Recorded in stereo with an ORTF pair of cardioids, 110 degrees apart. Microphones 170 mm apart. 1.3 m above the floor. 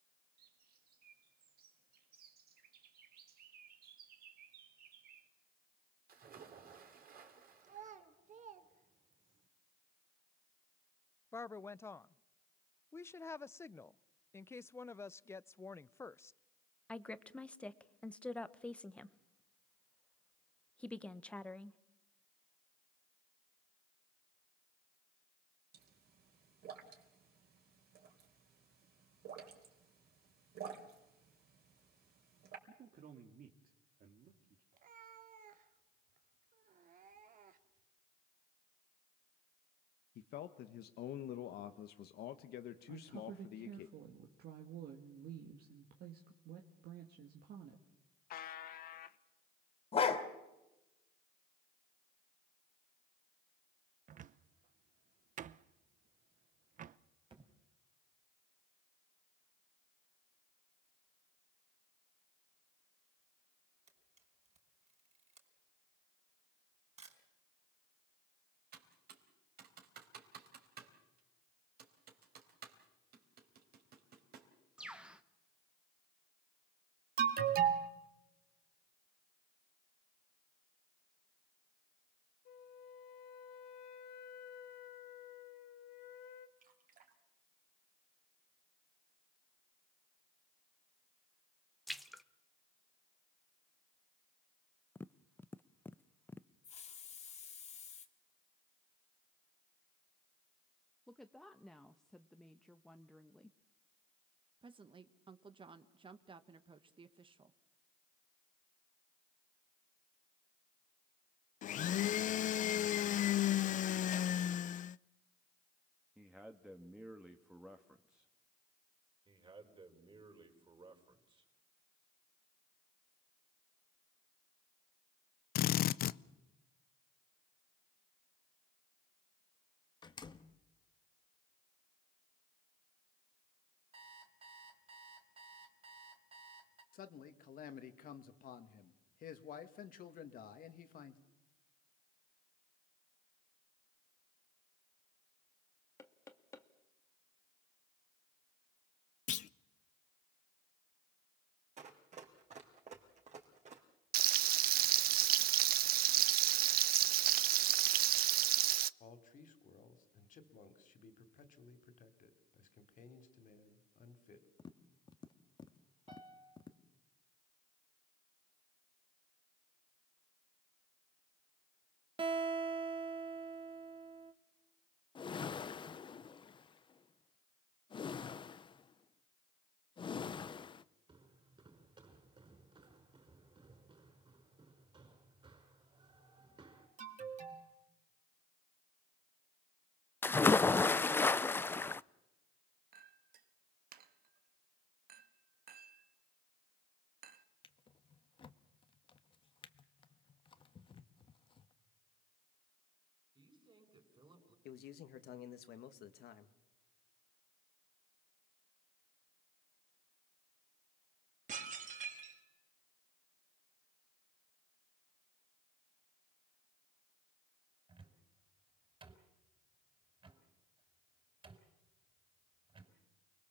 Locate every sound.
0.4 s a bird: 65° right, 2.5 m
6.1 s a splash: 60° right, 4.5 m
7.6 s a child speaking: 45° right, 3.5 m
11.3 s a woman speaking: 15° left, 0.6 m
16.9 s a woman speaking: 5° left, 1.2 m
25.7 s a pop: 65° right, 4 m
32.7 s a man speaking: 55° right, 2.5 m
34.7 s a cat meowing: 55° right, 1.8 m
40.1 s a man speaking: 70° left, 1.3 m
42.9 s a woman speaking: 70° right, 2 m
48.3 s a buzzer: 60° left, 1.2 m
49.9 s a dog barking: 35° left, 3 m
54.1 s a cupboard door: 50° right, 0.8 m
57.3 s a thud: 30° right, 3 m
63.9 s a camera shutter: 40° right, 5 m
68.7 s typing on a keyboard: 65° right, 4 m
74.8 s a bird: 5° right, 1.4 m
77.2 s an alarm: 60° right, 3 m
82.5 s a flute: 70° left, 2 m
86.6 s dripping: 55° right, 4 m
91.9 s a splash: straight ahead, 1.0 m
95.0 s tapping: 10° left, 0.7 m
96.6 s a hiss: 40° left, 2.5 m
101.1 s a woman speaking: straight ahead, 1.0 m
104.6 s a woman speaking: 30° right, 1.6 m
111.6 s a blender: 45° left, 0.5 m
116.2 s a man speaking: 5° right, 1.6 m
119.2 s a man speaking: 30° right, 5 m
125.5 s a drill: 60° left, 0.7 m
130.0 s a door slam: 25° left, 1.3 m
133.9 s an alarm clock: 35° right, 2.5 m
136.9 s a man speaking: 55° left, 2 m
146.0 s knocking: 15° left, 1.7 m
149.3 s a clunk: 45° left, 0.5 m
151.8 s running footsteps: 45° right, 4 m
154.1 s frying: 60° right, 0.6 m
159.0 s a man speaking: 50° left, 3.5 m
164.6 s tapping: 25° left, 1.4 m
166.1 s a piano: 35° right, 5 m
172.2 s a guitar: 30° right, 1.8 m
175.2 s a whoosh: 30° left, 0.8 m
181.1 s footsteps: 30° right, 5.5 m
187.0 s an alarm: 45° right, 4 m
190.2 s a splash: 15° left, 0.6 m
192.9 s a clink: 60° right, 1.5 m
197.6 s a drawer: 30° left, 1.2 m
203.3 s a woman speaking: 30° right, 5.5 m
204.7 s a man speaking: 65° left, 1.9 m
211.5 s dishes clattering: 45° right, 4.5 m
217.9 s a cupboard door: 30° right, 5.5 m